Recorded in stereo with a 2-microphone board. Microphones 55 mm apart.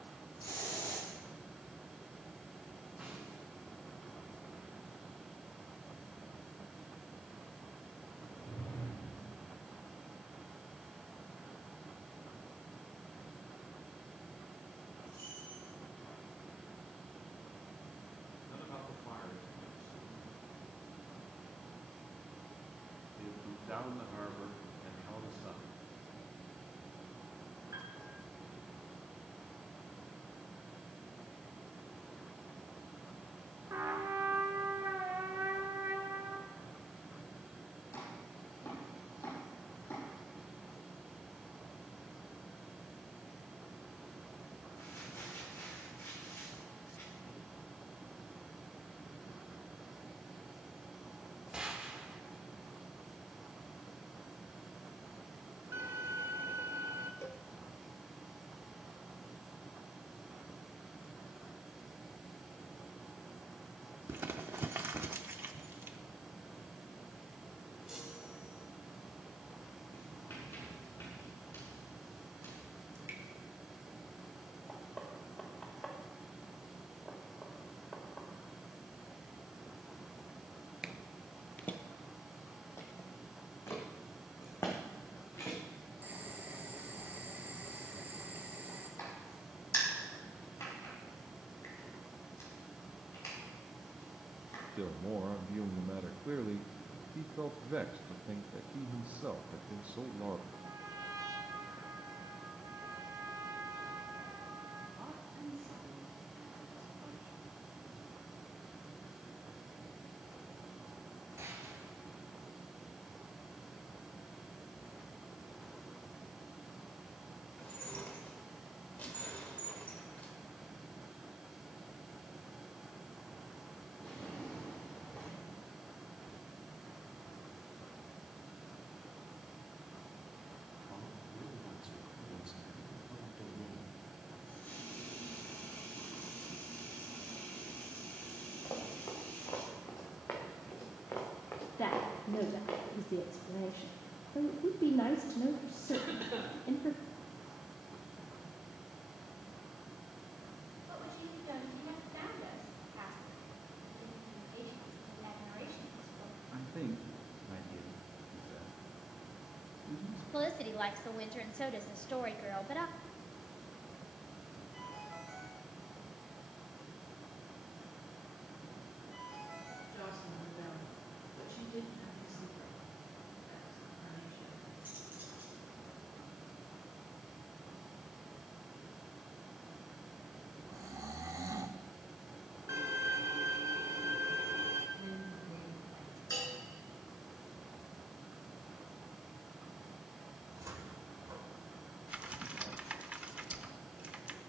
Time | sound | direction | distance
0.4 | a hiss | 70° left (ahead or behind) | 5.5 m
3.0 | a snare drum | 15° right (ahead or behind) | 4.5 m
8.2 | a whoosh | 60° left (ahead or behind) | 5.5 m
15.1 | keys jangling | 40° left (ahead or behind) | 4 m
18.5 | a man speaking | 40° left (ahead or behind) | 1.9 m
23.2 | a man speaking | 15° right (ahead or behind) | 1.6 m
27.7 | a piano | 85° right | 3 m
33.7 | a trumpet | 55° right (ahead or behind) | 1.7 m
37.9 | chopping | 60° left (ahead or behind) | 7 m
44.8 | crumpling | 45° left (ahead or behind) | 2.5 m
51.5 | a gunshot | 15° right (ahead or behind) | 1.6 m
55.7 | a violin | 50° right (ahead or behind) | 0.5 m
57.2 | a cowbell | 55° left (ahead or behind) | 0.6 m
64.1 | crumpling | 45° right (ahead or behind) | 0.7 m
67.9 | a chime | 10° right (ahead or behind) | 3.5 m
69.9 | writing | 55° left (ahead or behind) | 6.5 m
73.0 | dripping | 55° right (ahead or behind) | 1.9 m
74.7 | knocking | 10° left (ahead or behind) | 3 m
80.8 | footsteps | 5° right (ahead or behind) | 0.7 m
86.0 | boiling | 35° right (ahead or behind) | 2 m
89.0 | a crack | 55° left (ahead or behind) | 5 m
94.8 | a man speaking | 25° right (ahead or behind) | 0.5 m
100.5 | a trumpet | 90° right | 1.9 m
105.0 | a woman speaking | 45° right (ahead or behind) | 1.6 m
111.4 | a gunshot | 55° right (ahead or behind) | 2.0 m
117.6 | dishes clattering | 30° left (ahead or behind) | 1.7 m
124.0 | a drawer | 20° left (ahead or behind) | 4 m
130.9 | a man speaking | 10° right (ahead or behind) | 1.9 m
134.5 | a running tap | 40° left (ahead or behind) | 4.5 m
138.7 | running footsteps | 70° left (ahead or behind) | 3.5 m
141.8 | a woman speaking | 55° left (ahead or behind) | 0.9 m
145.9 | a cough | 40° right (ahead or behind) | 3 m
150.9 | a woman speaking | 75° right (ahead or behind) | 4 m
156.5 | a man speaking | 35° right (ahead or behind) | 1.3 m
160.3 | a woman speaking | 15° left (ahead or behind) | 0.8 m
163.0 | keys jangling | 45° right (ahead or behind) | 5 m
164.7 | a ringtone | 5° right (ahead or behind) | 4.5 m
169.9 | a woman speaking | 85° left | 8 m
174.8 | cutlery clinking | 30° right (ahead or behind) | 5 m
180.7 | snoring | 70° right (ahead or behind) | 0.7 m
182.7 | a violin | 65° right (ahead or behind) | 1.1 m
185.0 | a woman speaking | 80° right | 4 m
186.3 | a bell | 80° left | 4 m
190.4 | a cupboard door | 80° right | 2.0 m
192.1 | typing on a keyboard | 25° right (ahead or behind) | 0.7 m